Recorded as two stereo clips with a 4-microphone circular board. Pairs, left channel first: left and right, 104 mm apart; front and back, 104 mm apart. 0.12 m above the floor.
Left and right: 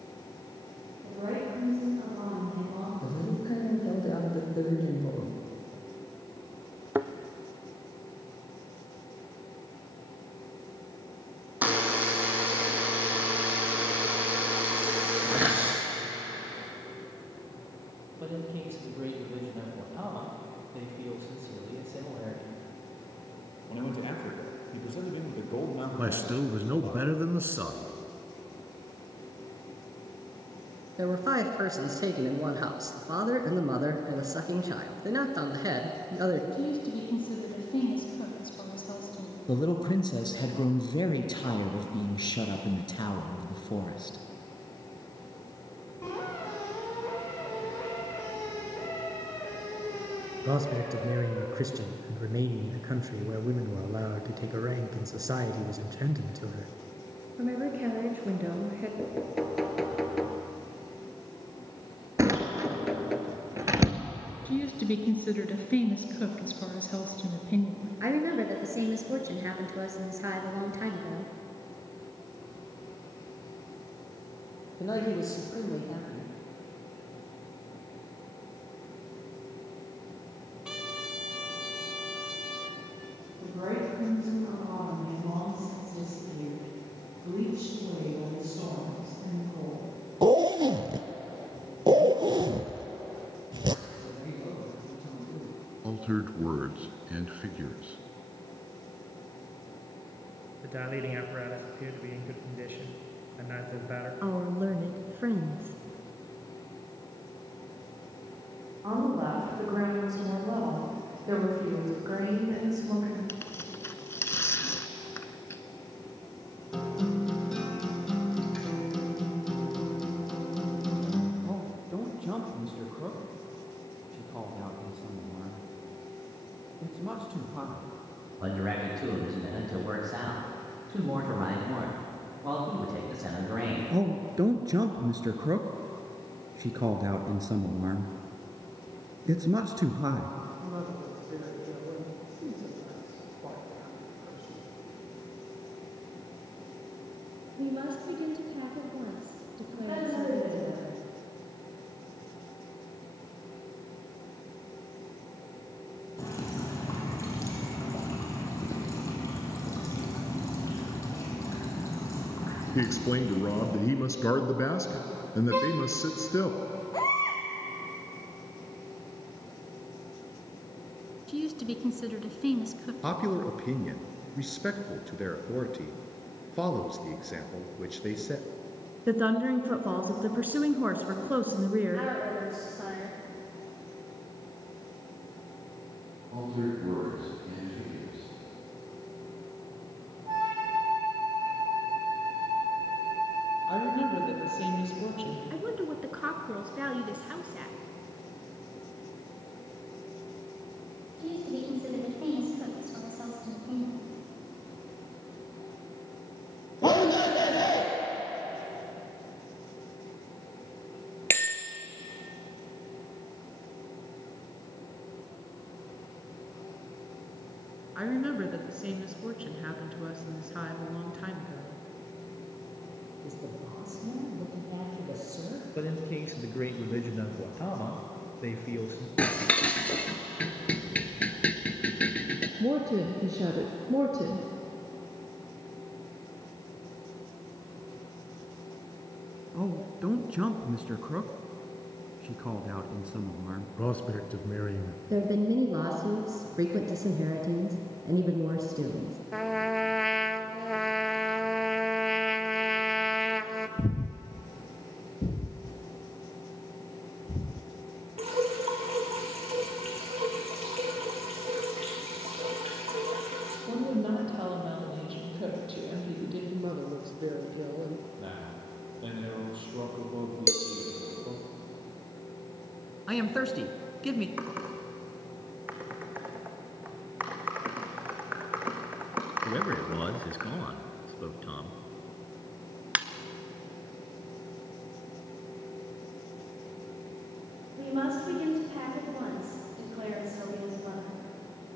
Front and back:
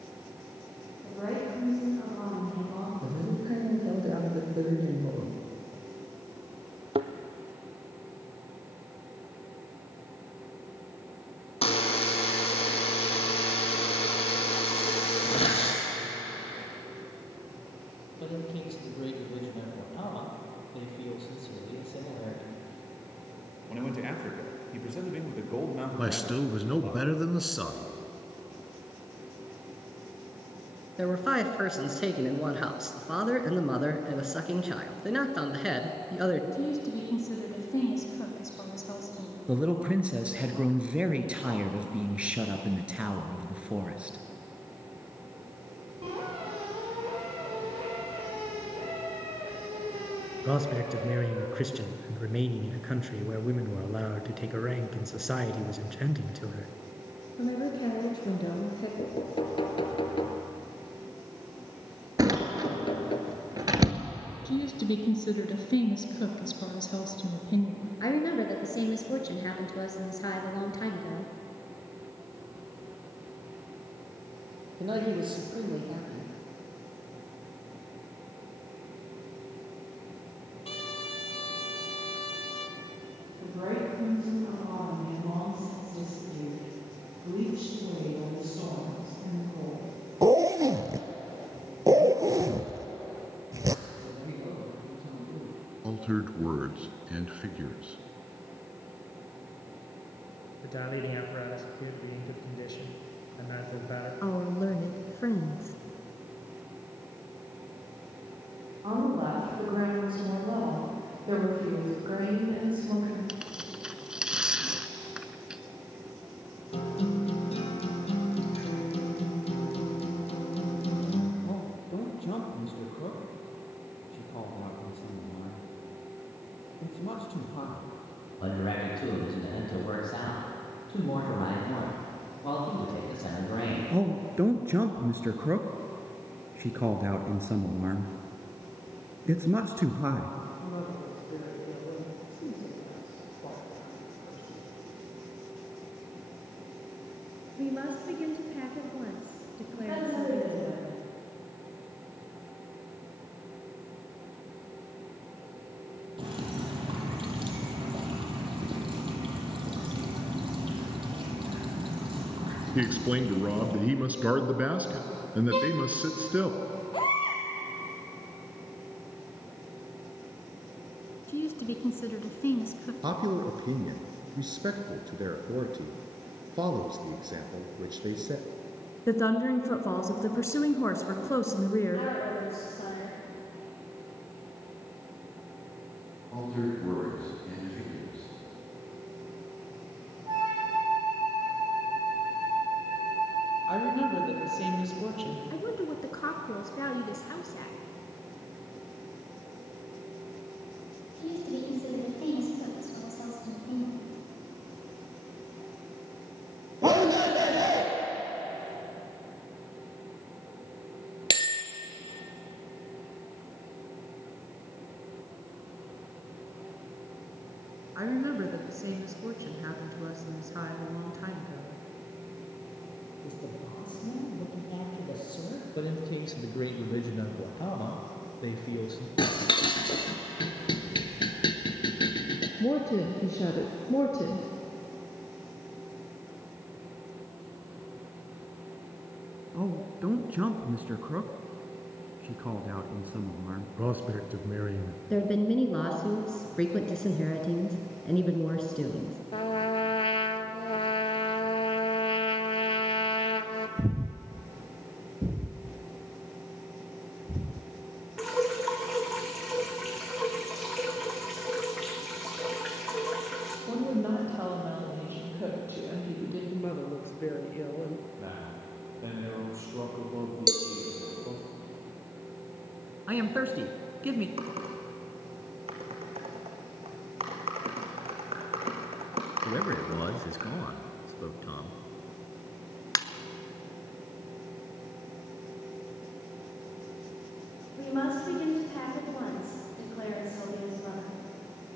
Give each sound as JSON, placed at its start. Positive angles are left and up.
{"t": 1.0, "sound": "a woman speaking", "azimuth_deg": -95, "distance_m": 6.5}
{"t": 3.0, "sound": "a woman speaking", "azimuth_deg": 135, "distance_m": 5.5}
{"t": 7.0, "sound": "a thud", "azimuth_deg": -160, "distance_m": 1.0}
{"t": 11.6, "sound": "a buzzer", "azimuth_deg": -15, "distance_m": 3.0}
{"t": 18.2, "sound": "a man speaking", "azimuth_deg": -20, "distance_m": 5.0}
{"t": 23.7, "sound": "a man speaking", "azimuth_deg": 95, "distance_m": 3.0}
{"t": 26.0, "sound": "a man speaking", "azimuth_deg": -95, "distance_m": 1.2}
{"t": 31.0, "sound": "a man speaking", "azimuth_deg": -100, "distance_m": 1.7}
{"t": 36.5, "sound": "a woman speaking", "azimuth_deg": 60, "distance_m": 5.0}
{"t": 39.5, "sound": "a man speaking", "azimuth_deg": 105, "distance_m": 1.9}
{"t": 46.0, "sound": "a squeak", "azimuth_deg": 155, "distance_m": 6.5}
{"t": 50.5, "sound": "a man speaking", "azimuth_deg": -95, "distance_m": 1.6}
{"t": 57.4, "sound": "a woman speaking", "azimuth_deg": -25, "distance_m": 2.5}
{"t": 59.0, "sound": "knocking", "azimuth_deg": 0, "distance_m": 1.7}
{"t": 62.2, "sound": "a door slam", "azimuth_deg": -140, "distance_m": 1.5}
{"t": 64.5, "sound": "a woman speaking", "azimuth_deg": 20, "distance_m": 2.0}
{"t": 68.0, "sound": "a woman speaking", "azimuth_deg": -40, "distance_m": 2.0}
{"t": 74.8, "sound": "a man speaking", "azimuth_deg": 145, "distance_m": 4.5}
{"t": 80.7, "sound": "a trumpet", "azimuth_deg": -5, "distance_m": 1.9}
{"t": 83.4, "sound": "a woman speaking", "azimuth_deg": -135, "distance_m": 9.5}
{"t": 90.2, "sound": "a zipper", "azimuth_deg": -125, "distance_m": 0.8}
{"t": 93.8, "sound": "a man speaking", "azimuth_deg": 165, "distance_m": 9.0}
{"t": 95.8, "sound": "a man speaking", "azimuth_deg": -130, "distance_m": 1.1}
{"t": 100.6, "sound": "a man speaking", "azimuth_deg": -25, "distance_m": 2.5}
{"t": 104.2, "sound": "a woman speaking", "azimuth_deg": -40, "distance_m": 1.2}
{"t": 108.8, "sound": "a woman speaking", "azimuth_deg": -140, "distance_m": 7.5}
{"t": 113.3, "sound": "tearing paper", "azimuth_deg": 110, "distance_m": 1.0}
{"t": 116.7, "sound": "a guitar", "azimuth_deg": 5, "distance_m": 3.0}
{"t": 121.4, "sound": "a man speaking", "azimuth_deg": -10, "distance_m": 4.0}
{"t": 128.4, "sound": "a man speaking", "azimuth_deg": -40, "distance_m": 6.5}
{"t": 133.9, "sound": "a man speaking", "azimuth_deg": -125, "distance_m": 1.6}
{"t": 140.6, "sound": "a woman speaking", "azimuth_deg": -35, "distance_m": 8.5}
{"t": 147.6, "sound": "a woman speaking", "azimuth_deg": -105, "distance_m": 1.8}
{"t": 149.7, "sound": "a woman speaking", "azimuth_deg": -125, "distance_m": 7.5}
{"t": 156.2, "sound": "dripping", "azimuth_deg": 150, "distance_m": 3.0}
{"t": 162.8, "sound": "a man speaking", "azimuth_deg": 115, "distance_m": 1.5}
{"t": 165.5, "sound": "a violin", "azimuth_deg": -155, "distance_m": 3.5}
{"t": 166.9, "sound": "a baby crying", "azimuth_deg": 40, "distance_m": 3.5}
{"t": 171.3, "sound": "a woman speaking", "azimuth_deg": -5, "distance_m": 1.1}
{"t": 173.0, "sound": "a man speaking", "azimuth_deg": 180, "distance_m": 1.7}
{"t": 179.1, "sound": "a woman speaking", "azimuth_deg": -35, "distance_m": 1.7}
{"t": 181.9, "sound": "a woman speaking", "azimuth_deg": -15, "distance_m": 5.5}
{"t": 186.3, "sound": "a man speaking", "azimuth_deg": -90, "distance_m": 9.5}
{"t": 190.3, "sound": "a flute", "azimuth_deg": -135, "distance_m": 7.0}
{"t": 193.7, "sound": "a woman speaking", "azimuth_deg": 95, "distance_m": 4.0}
{"t": 195.5, "sound": "a woman speaking", "azimuth_deg": -20, "distance_m": 1.3}
{"t": 201.2, "sound": "a woman speaking", "azimuth_deg": -15, "distance_m": 7.0}
{"t": 206.8, "sound": "a shout", "azimuth_deg": 130, "distance_m": 3.0}
{"t": 211.3, "sound": "a bell", "azimuth_deg": 30, "distance_m": 1.2}
{"t": 217.9, "sound": "a woman speaking", "azimuth_deg": -160, "distance_m": 1.8}
{"t": 223.2, "sound": "a man speaking", "azimuth_deg": -40, "distance_m": 3.5}
{"t": 225.8, "sound": "a man speaking", "azimuth_deg": 30, "distance_m": 2.5}
{"t": 229.2, "sound": "dishes clattering", "azimuth_deg": 15, "distance_m": 1.3}
{"t": 232.6, "sound": "a woman speaking", "azimuth_deg": -50, "distance_m": 1.7}
{"t": 239.5, "sound": "a man speaking", "azimuth_deg": -145, "distance_m": 1.2}
{"t": 243.8, "sound": "a man speaking", "azimuth_deg": 140, "distance_m": 1.1}
{"t": 245.1, "sound": "a woman speaking", "azimuth_deg": -80, "distance_m": 1.6}
{"t": 249.3, "sound": "a trumpet", "azimuth_deg": 0, "distance_m": 0.6}
{"t": 253.8, "sound": "breathing", "azimuth_deg": 115, "distance_m": 0.7}
{"t": 258.2, "sound": "dripping", "azimuth_deg": -90, "distance_m": 3.0}
{"t": 263.7, "sound": "a woman speaking", "azimuth_deg": -110, "distance_m": 5.5}
{"t": 266.5, "sound": "a woman speaking", "azimuth_deg": -60, "distance_m": 1.8}
{"t": 268.2, "sound": "a man speaking", "azimuth_deg": -120, "distance_m": 4.5}
{"t": 270.5, "sound": "a cowbell", "azimuth_deg": 145, "distance_m": 2.5}
{"t": 273.1, "sound": "a man speaking", "azimuth_deg": 175, "distance_m": 1.2}
{"t": 274.4, "sound": "typing on a keyboard", "azimuth_deg": -160, "distance_m": 2.5}
{"t": 279.4, "sound": "a man speaking", "azimuth_deg": 30, "distance_m": 1.3}
{"t": 282.9, "sound": "a ringtone", "azimuth_deg": -25, "distance_m": 0.7}
{"t": 287.8, "sound": "a woman speaking", "azimuth_deg": -70, "distance_m": 9.0}